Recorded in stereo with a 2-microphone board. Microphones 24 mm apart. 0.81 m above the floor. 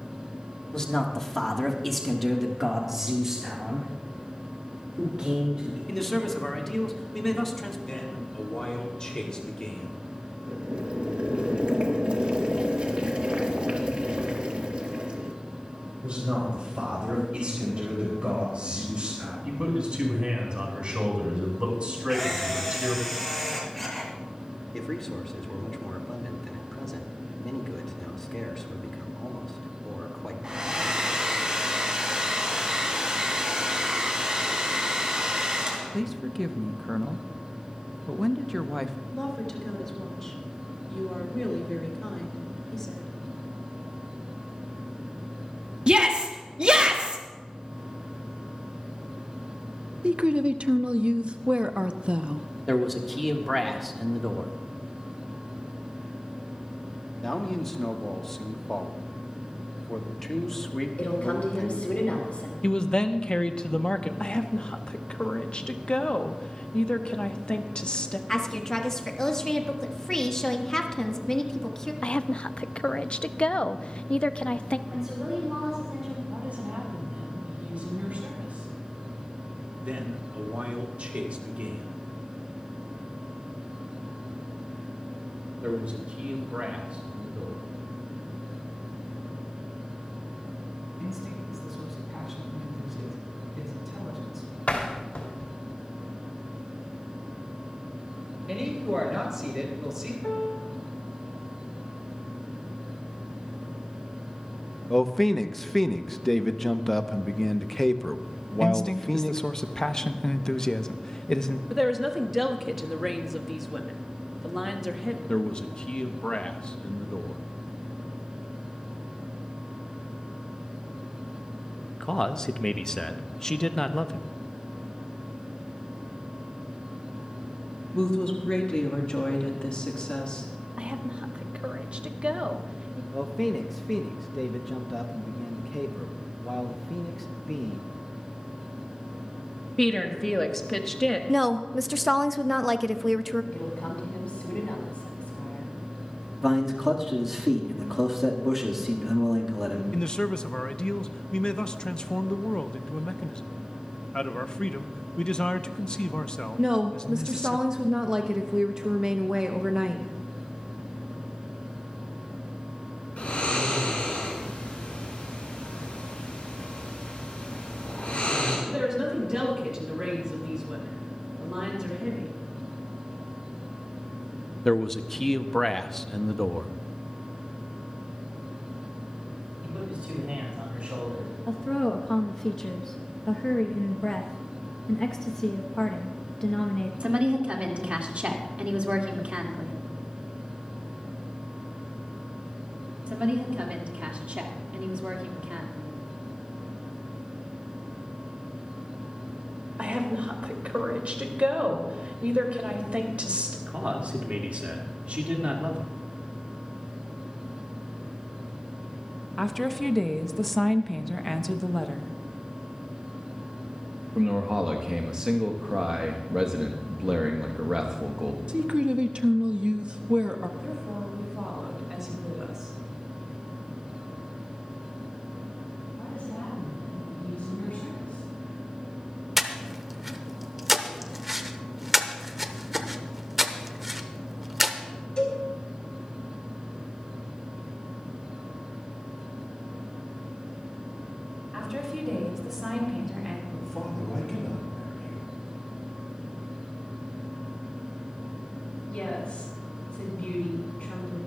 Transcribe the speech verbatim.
was not the father of Iskander, the god Zeus found, who came to... In the service of our ideals, we may thus trans... Then a wild chase began. Was not the father of Iskander, the god Zeus found. He put his two hands on her shoulders and looked straight at her tearfully. If resources were much more abundant than at present, many goods now scarce would become almost, or quite... Please forgive me, Colonel, but when did your wife... Lawford took out his watch. You are really very kind, he said. Yes! Yes! Secret of eternal youth, where art thou? There was a key of brass in the door. Downy and Snowball soon followed, for the two sweet... It'll come to him soon enough, son. He was then carried to the market. I have not the courage to go. Neither can I think to step... Ask your druggist for illustrated booklet free showing halftones of many people cured... I have not the courage to go. Neither can I think... And Sir William Wallace is entering... What has happened then? He's in your service. Then a wild chase began. There was a key of brass in the door. Instinct is the source of passion and enthusiasm. It's intelligence. Any who are not seated will see. Oh, Phoenix, Phoenix. David jumped up and began to caper. While Instinct Phoenix... is the source of passion and enthusiasm. It isn't... But there is nothing delicate in the reins of these women. The lines are heavy. There was a key of brass in the door. Cause, it may be said, she did not love him. Booth was greatly overjoyed at this success. I have not the courage to go. Oh, Phoenix, Phoenix. David jumped up and began to caper, while the Phoenix beamed. Peter and Felix pitched in. No, Mister Stallings would not like it if we were to... It will come to him soon enough, said the squire. Vines clutched at his feet, and the close-set bushes seemed unwilling to let him... In the service of our ideals, we may thus transform the world into a mechanism. Out of our freedom, we desire to conceive ourselves... No, Mister Stallings would not like it if we were to remain away overnight. Delicate in the reins of these women. The lines are heavy. There was a key of brass in the door. He put his two hands on her shoulders. A throw upon the features, a hurry in the breath, an ecstasy of parting, denominated. Somebody had come in to cash a check, and he was working mechanically. Somebody had come in to cash a check, and he was working mechanically. I have not the courage to go. Neither can I think to... St Cause, it may be said, she did not love him. After a few days, the sign painter answered the letter. From Norhala came a single cry, resonant, blaring like a wrathful gold. Secret of eternal youth, where are... Therefore we followed as he led us. What has happened? He's in your service. After a few days, the sign painter and... Father, I cannot marry you. Yes, said Beauty, trembling.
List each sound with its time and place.
0.7 s a man speaking: 25° left (ahead or behind), 1.5 m; by 5.8 s 50° right (ahead or behind), 2.5 m
5.9 s a man speaking: 10° left (ahead or behind), 1.6 m
7.9 s a man speaking: 35° left (ahead or behind), 3 m
10.5 s boiling: 55° right (ahead or behind), 1.6 m
16.0 s a man speaking: 55° right (ahead or behind), 4 m
19.4 s a man speaking: 45° right (ahead or behind), 4.5 m
22.1 s a camera shutter: 5° left (ahead or behind), 6 m
24.7 s a man speaking: 20° left (ahead or behind), 1.8 m
30.4 s a hair dryer: 30° right (ahead or behind), 3 m
35.9 s a man speaking: centre (ahead or behind), 0.7 m
39.1 s a woman speaking: 20° left (ahead or behind), 2.5 m
45.9 s a shout: 40° right (ahead or behind), 1.5 m
50.0 s a woman speaking: 55° right (ahead or behind), 0.6 m
52.7 s a man speaking: centre (ahead or behind), 1.5 m
57.2 s a man speaking: 10° left (ahead or behind), 1.3 m
61.0 s a woman speaking: 65° left (ahead or behind), 4 m
62.6 s a man speaking: 40° left (ahead or behind), 0.8 m
64.2 s a woman speaking: 45° left (ahead or behind), 1.0 m
68.3 s a woman speaking: 25° left (ahead or behind), 1.2 m
72.0 s a woman speaking: 50° left (ahead or behind), 0.5 m
74.9 s a woman speaking: 15° right (ahead or behind), 3 m
76.3 s a woman speaking: 85° right, 6 m
79.8 s a man speaking: 75° right (ahead or behind), 2.0 m
85.6 s a man speaking: 55° right (ahead or behind), 3.5 m
91.0 s a man speaking: 10° right (ahead or behind), 9 m
94.7 s a door slam: 75° left (ahead or behind), 3 m
98.5 s a woman speaking: 15° right (ahead or behind), 4 m
100.2 s a piano: 60° left (ahead or behind), 2 m
104.9 s a man speaking: 10° left (ahead or behind), 0.7 m
108.6 s a man speaking: 25° left (ahead or behind), 0.7 m
111.7 s a woman speaking: 5° right (ahead or behind), 1.3 m
115.3 s a man speaking: 40° left (ahead or behind), 0.8 m
122.0 s a man speaking: 25° left (ahead or behind), 0.7 m
127.9 s a woman speaking: 40° left (ahead or behind), 1.3 m
130.8 s a woman speaking: 50° right (ahead or behind), 1.1 m
133.1 s a man speaking: centre (ahead or behind), 0.8 m
139.8 s a woman speaking: 10° left (ahead or behind), 1.1 m
141.3 s a woman speaking: centre (ahead or behind), 0.6 m
143.5 s a woman speaking: 75° left (ahead or behind), 4.5 m
146.4 s a man speaking: 10° right (ahead or behind), 1.6 m
149.9 s a man speaking: 35° left (ahead or behind), 0.7 m
156.6 s a woman speaking: 30° right (ahead or behind), 0.7 m
163.2 s snoring: 70° left (ahead or behind), 5.5 m
168.7 s a woman speaking: 35° right (ahead or behind), 7.5 m
174.7 s a man speaking: 10° left (ahead or behind), 0.6 m
179.6 s a man speaking: 55° right (ahead or behind), 6.5 m
181.5 s a woman speaking: 25° left (ahead or behind), 0.8 m
187.0 s a woman speaking: 60° right (ahead or behind), 2 m
193.1 s a woman speaking: 70° right (ahead or behind), 1.9 m
199.8 s a woman speaking: 70° right (ahead or behind), 2.5 m
203.7 s a man speaking: 70° right (ahead or behind), 1.9 m
209.4 s a woman speaking: 5° left (ahead or behind), 0.7 m
214.2 s a man speaking: 35° right (ahead or behind), 1.0 m
218.5 s a woman speaking: 50° right (ahead or behind), 1.0 m
220.6 s a woman speaking: 20° right (ahead or behind), 6.5 m
226.0 s a woman speaking: 75° left (ahead or behind), 6.5 m
229.4 s breathing: 5° right (ahead or behind), 1.0 m
235.2 s a cowbell: 35° left (ahead or behind), 5 m
241.5 s a woman speaking: 15° right (ahead or behind), 4.5 m
243.5 s a man speaking: 15° left (ahead or behind), 6 m
248.9 s a woman speaking: 65° left (ahead or behind), 7 m